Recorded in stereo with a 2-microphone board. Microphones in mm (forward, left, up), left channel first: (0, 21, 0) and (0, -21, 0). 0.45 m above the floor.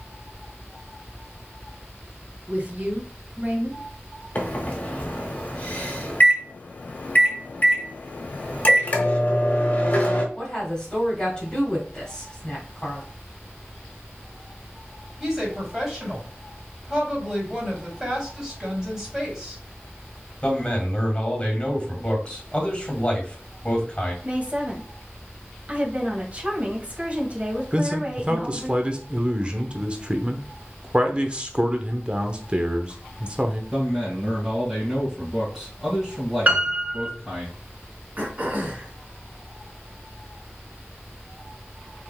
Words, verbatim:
With you, Raymond? What has the story got to do with this? Snapped Carl. He's a professional. Probably one of the fastest guns in space. Some men learn all they know from books, others from life, both kind. May seventh. I have been on a charming excursion today with Vincent, Clara Ray. Without the slightest allusion to this treatment, quietly escorted him downstairs and saw him. Some men learn all they know from books, others from life, both kind.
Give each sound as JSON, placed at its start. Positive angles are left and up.
{"t": 2.5, "sound": "a woman speaking", "side_deg": -30, "distance_m": 3.5}
{"t": 4.3, "sound": "a microwave", "side_deg": 35, "distance_m": 1.3}
{"t": 10.3, "sound": "a woman speaking", "side_deg": 20, "distance_m": 1.9}
{"t": 15.2, "sound": "a woman speaking", "side_deg": -10, "distance_m": 3.0}
{"t": 20.4, "sound": "a man speaking", "side_deg": 25, "distance_m": 2.0}
{"t": 24.2, "sound": "a woman speaking", "side_deg": -35, "distance_m": 1.9}
{"t": 27.7, "sound": "a man speaking", "side_deg": -25, "distance_m": 0.8}
{"t": 33.7, "sound": "a man speaking", "side_deg": -20, "distance_m": 2.5}
{"t": 36.5, "sound": "a piano", "side_deg": -40, "distance_m": 2.5}
{"t": 38.2, "sound": "throat clearing", "side_deg": -40, "distance_m": 2.0}